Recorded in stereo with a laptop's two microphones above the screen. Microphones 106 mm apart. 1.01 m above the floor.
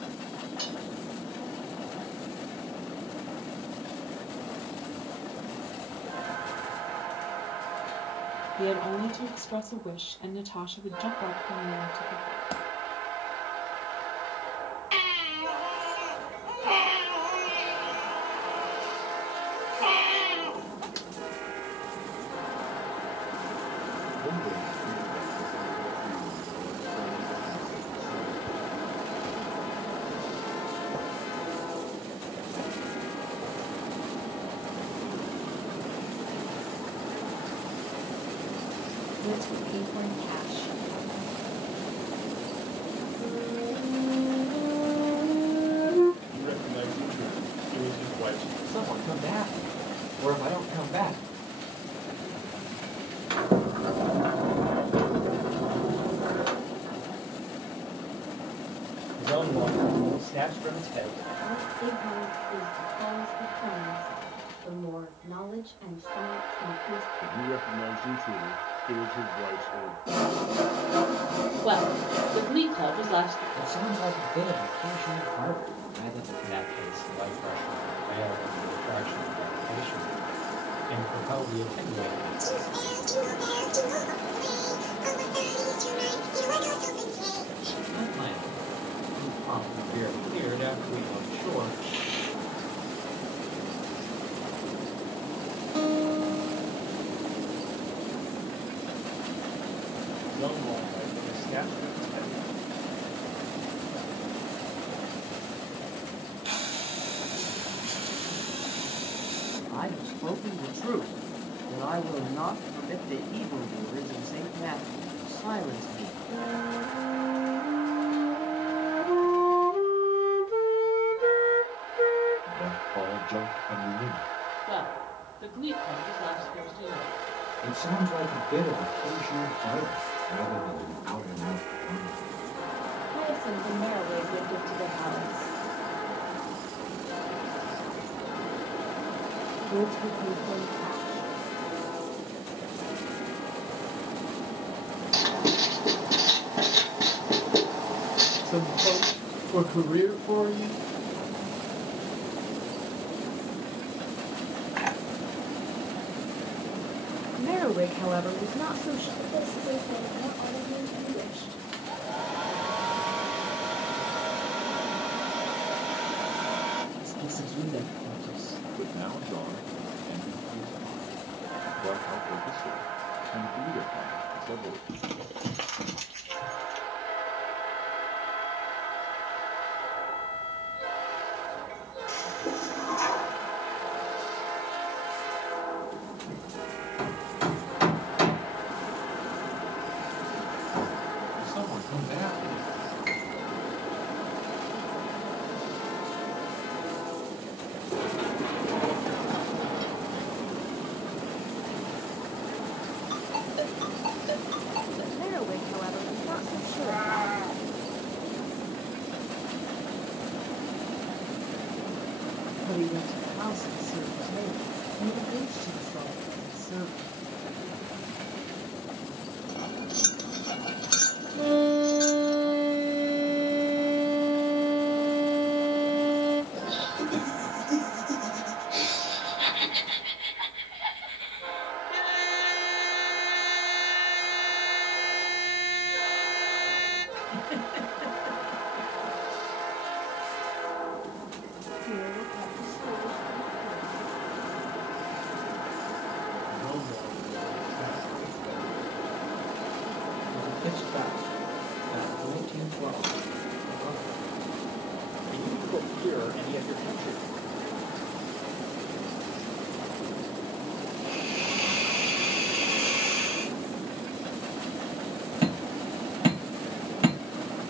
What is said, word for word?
He had only to express a wish, and Natasha would jump up from the room to pick her. Let's pay for in cash. You recognize the truth. It was his wife's. Someone come back. Or if I don't come back. His own walker was snatched from his head. Less ignorant is the cause of permanence. The more knowledge and science increase. You recognized the intruder. It was his wife's order. Well, the Glee Club was last... It sounds like a bit of a cliche of Harvard. I bet that in that case, the light pressure would prevail over the attraction of gravitation and propel the attenuating method. Too fast, too fast, to go all the way. Over thirties tonight, you let us open say. My plan, who promptly veered cleared after we looked short. His own long rifle was snatched from his head. I have spoken the truth, but I will not permit the evildoers in Saint Matthew's to silence me. But Paul jumped a new minute. Well, the Glee Club was last Thursday night. It sounds like a bit of occasional barter rather than an out-and-out bargain. Hyacinth and Merriwig went into the palace. Goods were paid for in cash. Some post or career for you? Merriwig, however, was not so sure. But this is a thing more ardently to be wished. Speaks of you there, Quartus. But now John put his hand into his pocket, brought out both a sword, and blew upon it several. Someone comes after you. Merriwig, however, was not so sure of that. But he went to the house of a certain tailor and engaged himself as his servant. Theodore kept the stores for the poor. His own long rifle was snatched from his head. It was a pitched battle, that of nineteen twelve. Beloved. Can you procure any of your countrymen?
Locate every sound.
0.6 s cutlery clinking: 50° right (ahead or behind), 1.1 m
8.6 s a woman speaking: 65° left (ahead or behind), 1.0 m
12.5 s a dropped coin: 65° left (ahead or behind), 0.8 m
14.9 s a baby crying: 80° right, 3 m
21.0 s a snare drum: 30° left (ahead or behind), 0.5 m
24.2 s a man speaking: 25° right (ahead or behind), 1.0 m
28.5 s footsteps: 30° left (ahead or behind), 1.2 m; by 33.7 s 60° right (ahead or behind), 2.5 m
39.2 s a woman speaking: 70° right (ahead or behind), 1.9 m
43.2 s a flute: 70° right (ahead or behind), 3 m
46.2 s a man speaking: 80° right, 1.5 m
48.6 s a man speaking: 45° right (ahead or behind), 1.1 m
53.3 s a sliding door: 45° right (ahead or behind), 0.7 m
59.2 s a man speaking: 50° right (ahead or behind), 1.6 m
61.4 s a woman speaking: 60° right (ahead or behind), 1.9 m
67.2 s a man speaking: 30° right (ahead or behind), 0.5 m
70.1 s sawing: 45° right (ahead or behind), 2 m
71.6 s a woman speaking: 60° right (ahead or behind), 1.4 m
73.5 s a man speaking: 60° right (ahead or behind), 1.4 m
76.4 s a man speaking: 80° right, 2.5 m
82.4 s singing: centre (ahead or behind), 0.9 m
87.8 s a man speaking: 65° right (ahead or behind), 1.5 m
91.8 s a hiss: 5° left (ahead or behind), 1.3 m
95.8 s a guitar: 50° right (ahead or behind), 0.9 m
100.3 s a man speaking: 45° right (ahead or behind), 1.8 m
106.4 s breathing: 65° right (ahead or behind), 0.7 m
109.7 s a man speaking: 15° left (ahead or behind), 1.3 m
116.3 s a flute: 65° right (ahead or behind), 1.9 m
122.5 s a man speaking: 70° right (ahead or behind), 1.8 m
124.7 s a woman speaking: 50° right (ahead or behind), 1.7 m
127.6 s a man speaking: 5° right (ahead or behind), 1.4 m
133.1 s a woman speaking: 75° right (ahead or behind), 2 m
139.7 s a woman speaking: 30° right (ahead or behind), 0.6 m
145.1 s writing: 35° right (ahead or behind), 1.1 m
148.4 s a man speaking: 50° right (ahead or behind), 2 m
154.8 s a camera shutter: centre (ahead or behind), 1.0 m
157.4 s a woman speaking: 20° right (ahead or behind), 0.6 m
159.2 s a woman speaking: 75° right (ahead or behind), 2.5 m
161.7 s a hair dryer: 10° right (ahead or behind), 0.8 m
166.9 s a woman speaking: 55° right (ahead or behind), 1.2 m
168.8 s a man speaking: 45° right (ahead or behind), 0.7 m
174.9 s crumpling: 85° right, 0.9 m
177.0 s a flute: 65° left (ahead or behind), 0.7 m
182.1 s a toilet flushing: 25° left (ahead or behind), 0.5 m
186.3 s hammering: 85° right, 3 m
191.4 s a man speaking: 50° right (ahead or behind), 1.9 m
193.1 s a piano: centre (ahead or behind), 0.6 m
197.9 s running footsteps: 10° right (ahead or behind), 1.9 m; by 201.9 s 50° right (ahead or behind), 2 m
203.1 s a ringtone: 45° right (ahead or behind), 2 m
205.1 s a woman speaking: 25° left (ahead or behind), 0.6 m
206.7 s a cat meowing: 25° right (ahead or behind), 0.9 m
212.7 s a woman speaking: 35° right (ahead or behind), 1.6 m
219.5 s cutlery clinking: 40° left (ahead or behind), 0.7 m
221.3 s a violin: 45° right (ahead or behind), 0.8 m
226.5 s laughter: 65° right (ahead or behind), 2 m
231.9 s a trumpet: 75° left (ahead or behind), 0.6 m
237.2 s a giggle: 20° right (ahead or behind), 1.9 m
241.9 s a woman speaking: 65° right (ahead or behind), 1.2 m
246.5 s a man speaking: 65° right (ahead or behind), 1.9 m
250.2 s a man speaking: 65° right (ahead or behind), 1.5 m
253.0 s a camera shutter: 80° right, 3.5 m
255.3 s a man speaking: 80° right, 2.5 m
261.0 s a hiss: 60° right (ahead or behind), 1.9 m
265.4 s hammering: 55° right (ahead or behind), 1.9 m